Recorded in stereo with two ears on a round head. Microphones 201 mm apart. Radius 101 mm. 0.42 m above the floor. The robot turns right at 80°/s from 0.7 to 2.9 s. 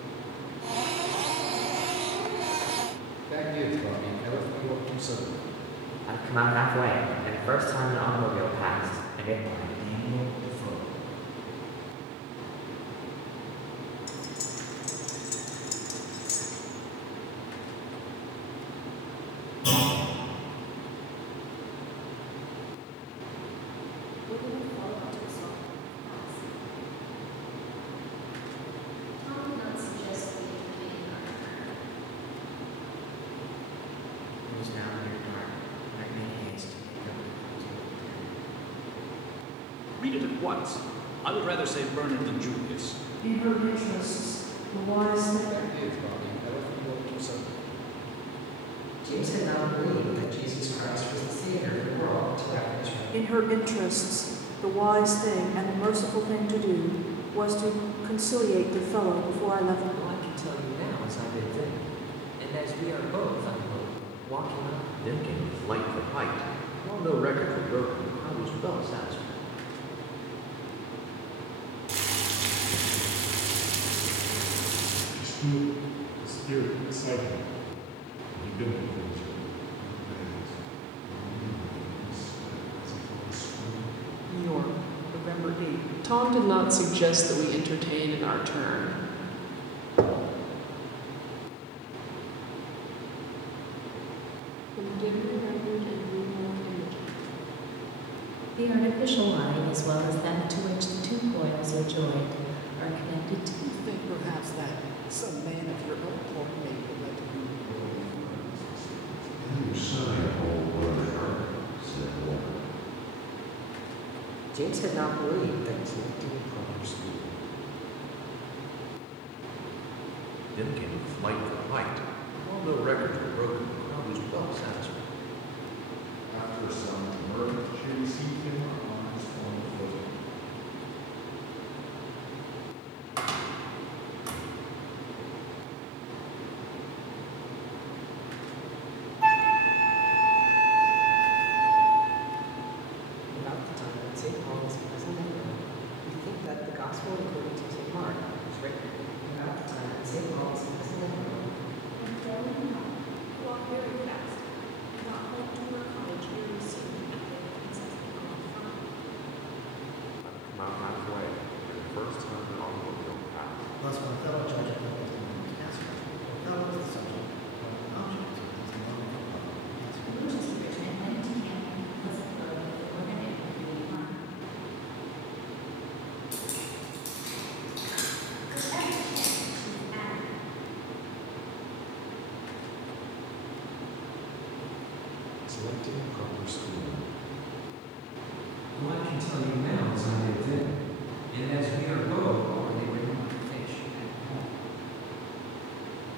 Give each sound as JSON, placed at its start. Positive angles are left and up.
{"t": 3.3, "sound": "a man speaking", "side_deg": -30, "distance_m": 1.1}
{"t": 6.1, "sound": "a man speaking", "side_deg": -15, "distance_m": 0.9}
{"t": 9.4, "sound": "a man speaking", "side_deg": -60, "distance_m": 3.5}
{"t": 14.1, "sound": "cutlery clinking", "side_deg": 45, "distance_m": 0.9}
{"t": 19.6, "sound": "a clunk", "side_deg": 70, "distance_m": 1.9}
{"t": 24.3, "sound": "a woman speaking", "side_deg": 20, "distance_m": 1.1}
{"t": 29.2, "sound": "a woman speaking", "side_deg": -65, "distance_m": 2.5}
{"t": 34.5, "sound": "a man speaking", "side_deg": 50, "distance_m": 1.2}
{"t": 40.0, "sound": "a man speaking", "side_deg": -5, "distance_m": 0.8}
{"t": 43.2, "sound": "a woman speaking", "side_deg": 55, "distance_m": 2.0}
{"t": 45.5, "sound": "a man speaking", "side_deg": -25, "distance_m": 1.4}
{"t": 49.0, "sound": "a man speaking", "side_deg": 60, "distance_m": 3.0}
{"t": 53.1, "sound": "a woman speaking", "side_deg": -15, "distance_m": 0.8}
{"t": 60.0, "sound": "a man speaking", "side_deg": -20, "distance_m": 1.3}
{"t": 65.0, "sound": "a man speaking", "side_deg": -5, "distance_m": 0.8}
{"t": 71.9, "sound": "boiling", "side_deg": -25, "distance_m": 0.7}
{"t": 75.2, "sound": "a man speaking", "side_deg": 45, "distance_m": 2.5}
{"t": 79.8, "sound": "a man speaking", "side_deg": -60, "distance_m": 3.0}
{"t": 84.3, "sound": "a woman speaking", "side_deg": -15, "distance_m": 0.8}
{"t": 86.0, "sound": "a woman speaking", "side_deg": -20, "distance_m": 0.8}
{"t": 90.0, "sound": "knocking", "side_deg": -40, "distance_m": 0.6}
{"t": 94.8, "sound": "a woman speaking", "side_deg": -25, "distance_m": 0.8}
{"t": 98.6, "sound": "a woman speaking", "side_deg": -55, "distance_m": 1.3}
{"t": 103.6, "sound": "a man speaking", "side_deg": -20, "distance_m": 0.8}
{"t": 107.6, "sound": "a man speaking", "side_deg": -40, "distance_m": 3.0}
{"t": 109.4, "sound": "a man speaking", "side_deg": 40, "distance_m": 2.0}
{"t": 114.5, "sound": "a man speaking", "side_deg": -10, "distance_m": 0.9}
{"t": 115.8, "sound": "a man speaking", "side_deg": 30, "distance_m": 1.1}
{"t": 120.6, "sound": "a man speaking", "side_deg": -45, "distance_m": 1.2}
{"t": 126.3, "sound": "a man speaking", "side_deg": 40, "distance_m": 2.5}
{"t": 133.2, "sound": "a cupboard door", "side_deg": -20, "distance_m": 0.8}
{"t": 139.2, "sound": "a flute", "side_deg": -5, "distance_m": 1.4}
{"t": 143.3, "sound": "a man speaking", "side_deg": -15, "distance_m": 1.2}
{"t": 149.2, "sound": "a man speaking", "side_deg": 75, "distance_m": 3.5}
{"t": 151.9, "sound": "a woman speaking", "side_deg": 45, "distance_m": 3.5}
{"t": 153.3, "sound": "a woman speaking", "side_deg": -30, "distance_m": 1.2}
{"t": 160.2, "sound": "a man speaking", "side_deg": 20, "distance_m": 0.8}
{"t": 163.8, "sound": "a man speaking", "side_deg": 50, "distance_m": 1.5}
{"t": 170.1, "sound": "a woman speaking", "side_deg": 50, "distance_m": 3.0}
{"t": 176.3, "sound": "dripping", "side_deg": 60, "distance_m": 2.5}
{"t": 178.5, "sound": "a woman speaking", "side_deg": -20, "distance_m": 3.0}
{"t": 185.5, "sound": "a man speaking", "side_deg": -20, "distance_m": 1.3}
{"t": 188.8, "sound": "a man speaking", "side_deg": -45, "distance_m": 3.5}
{"t": 192.5, "sound": "a man speaking", "side_deg": -20, "distance_m": 1.9}